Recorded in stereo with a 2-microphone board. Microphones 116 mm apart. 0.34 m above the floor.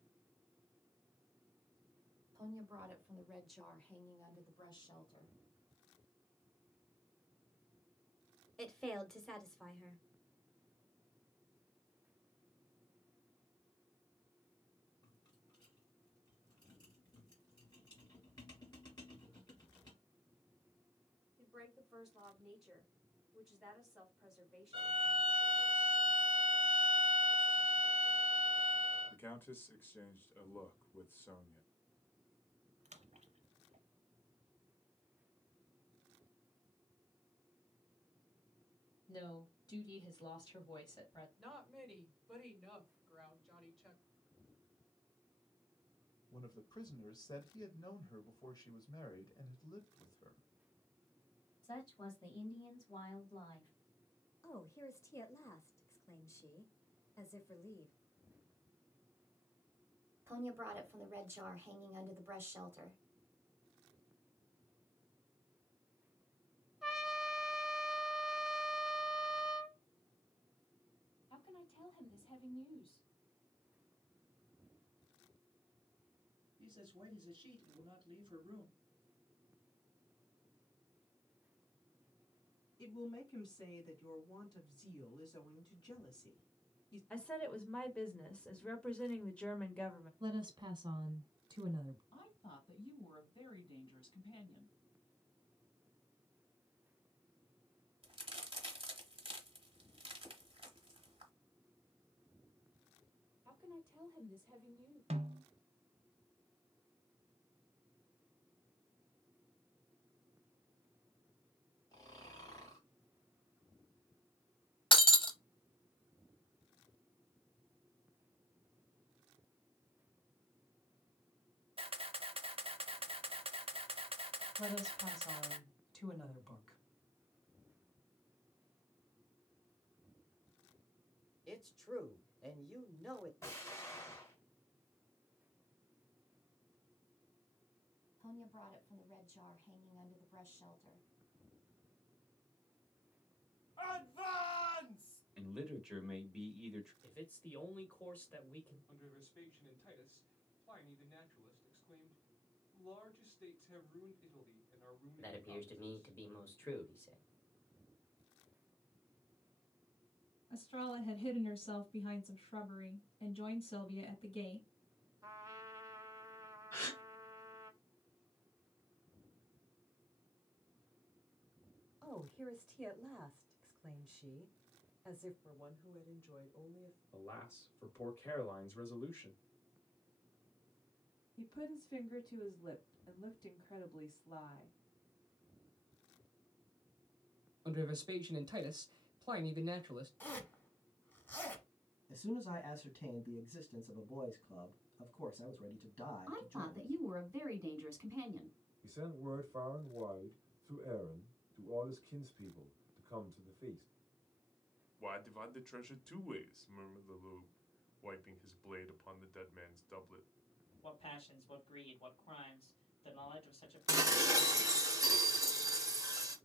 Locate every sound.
2.4 s a woman speaking: 30° right (ahead or behind), 1.3 m; by 5.4 s 50° left (ahead or behind), 1.5 m
8.6 s a woman speaking: 5° left (ahead or behind), 1.1 m
15.0 s a rattle: 40° left (ahead or behind), 2 m
21.4 s a woman speaking: centre (ahead or behind), 1.4 m
24.7 s a violin: 45° right (ahead or behind), 0.6 m
29.1 s a man speaking: 15° left (ahead or behind), 0.8 m
32.9 s a splash: 80° right, 0.7 m
39.1 s a woman speaking: 35° left (ahead or behind), 2.0 m
41.4 s a woman speaking: centre (ahead or behind), 1.6 m
46.3 s a man speaking: 35° left (ahead or behind), 1.2 m
51.6 s a woman speaking: 35° left (ahead or behind), 2 m
54.4 s a woman speaking: 25° left (ahead or behind), 0.9 m
60.3 s a woman speaking: 20° right (ahead or behind), 1.4 m
66.8 s a trumpet: 5° right (ahead or behind), 0.8 m
71.3 s a woman speaking: 55° left (ahead or behind), 2 m
76.6 s a man speaking: 40° right (ahead or behind), 1.5 m
82.8 s a woman speaking: 35° left (ahead or behind), 2 m
87.1 s a woman speaking: 10° left (ahead or behind), 0.8 m
90.2 s a woman speaking: 40° right (ahead or behind), 1.1 m
92.1 s a woman speaking: 50° left (ahead or behind), 1.6 m
98.0 s a crack: 50° right (ahead or behind), 1.2 m
103.5 s a woman speaking: 20° right (ahead or behind), 1.2 m
105.1 s a snare drum: 65° right (ahead or behind), 0.6 m
111.9 s snoring: 30° left (ahead or behind), 1.5 m
114.9 s breaking glass: 45° left (ahead or behind), 0.7 m
121.8 s a camera shutter: 55° right (ahead or behind), 0.5 m
124.6 s a woman speaking: 5° left (ahead or behind), 2.0 m
131.5 s a man speaking: centre (ahead or behind), 1.1 m
133.4 s an explosion: 30° left (ahead or behind), 2 m
138.2 s a woman speaking: 25° left (ahead or behind), 2.5 m
143.8 s a shout: 50° left (ahead or behind), 1.5 m
145.4 s a man speaking: 5° right (ahead or behind), 1.3 m
147.0 s a man speaking: 15° left (ahead or behind), 1.1 m
148.9 s a man speaking: 25° left (ahead or behind), 2.5 m
155.2 s a man speaking: 20° left (ahead or behind), 1.2 m
160.5 s a woman speaking: 55° left (ahead or behind), 1.9 m
165.2 s a trumpet: 30° right (ahead or behind), 0.7 m
166.7 s a gasp: 25° left (ahead or behind), 2 m
172.0 s a woman speaking: centre (ahead or behind), 1.3 m
175.4 s a woman speaking: 20° left (ahead or behind), 1.7 m
177.1 s a man speaking: 20° left (ahead or behind), 1.8 m
181.4 s a woman speaking: 35° left (ahead or behind), 1.6 m
187.7 s a man speaking: 35° right (ahead or behind), 1.1 m
190.2 s a zipper: 15° left (ahead or behind), 0.9 m
192.1 s a man speaking: 25° left (ahead or behind), 2.5 m
196.3 s a woman speaking: 15° right (ahead or behind), 1.3 m
198.8 s a man speaking: 30° right (ahead or behind), 1.2 m
205.0 s a man speaking: 5° left (ahead or behind), 0.8 m
210.8 s a man speaking: 55° left (ahead or behind), 1.9 m
213.9 s dishes clattering: 30° right (ahead or behind), 0.6 m